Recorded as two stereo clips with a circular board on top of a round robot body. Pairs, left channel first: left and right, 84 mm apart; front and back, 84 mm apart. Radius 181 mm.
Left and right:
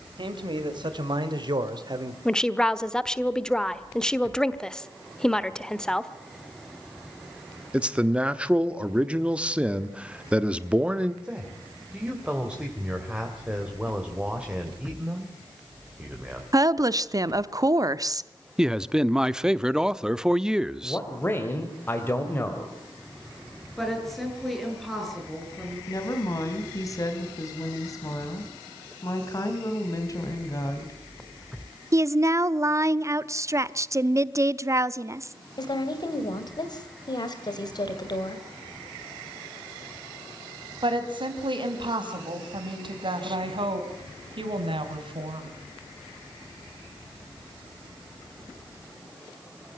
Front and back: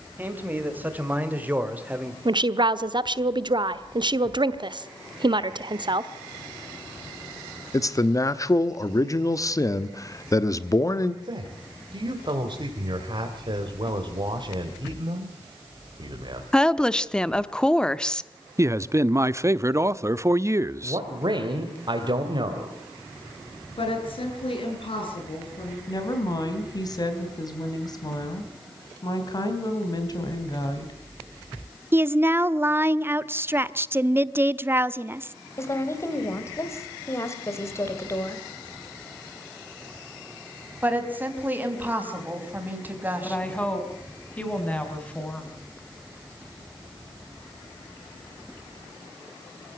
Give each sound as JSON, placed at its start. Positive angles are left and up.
{"t": 0.2, "sound": "a man speaking", "azimuth_deg": -110, "distance_m": 4.0}
{"t": 2.2, "sound": "a woman speaking", "azimuth_deg": 170, "distance_m": 1.4}
{"t": 7.7, "sound": "a man speaking", "azimuth_deg": -20, "distance_m": 1.3}
{"t": 11.2, "sound": "a man speaking", "azimuth_deg": -165, "distance_m": 2.5}
{"t": 16.5, "sound": "a woman speaking", "azimuth_deg": -75, "distance_m": 1.2}
{"t": 18.6, "sound": "a man speaking", "azimuth_deg": -165, "distance_m": 0.9}
{"t": 20.8, "sound": "a man speaking", "azimuth_deg": 155, "distance_m": 2.5}
{"t": 23.8, "sound": "a woman speaking", "azimuth_deg": 5, "distance_m": 7.5}
{"t": 25.9, "sound": "a woman speaking", "azimuth_deg": 40, "distance_m": 3.0}
{"t": 31.9, "sound": "a woman speaking", "azimuth_deg": -125, "distance_m": 1.0}
{"t": 35.6, "sound": "a woman speaking", "azimuth_deg": 55, "distance_m": 3.0}
{"t": 40.8, "sound": "a woman speaking", "azimuth_deg": -110, "distance_m": 4.5}
{"t": 43.2, "sound": "a woman speaking", "azimuth_deg": -75, "distance_m": 4.0}